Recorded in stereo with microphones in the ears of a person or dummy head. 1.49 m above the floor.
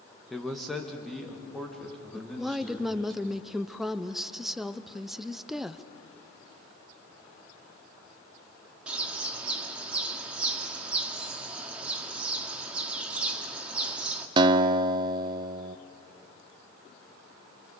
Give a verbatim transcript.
It was said to be a portrait of a but minister. Why did my mother make him promise to sell the place at his death?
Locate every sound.
0.3 s a man speaking: centre (ahead or behind), 1.8 m; by 3.1 s 5° left (ahead or behind), 4.5 m
2.1 s a woman speaking: 5° right (ahead or behind), 0.6 m
8.9 s a bird: 10° right (ahead or behind), 1.5 m
14.4 s a guitar: 25° right (ahead or behind), 0.6 m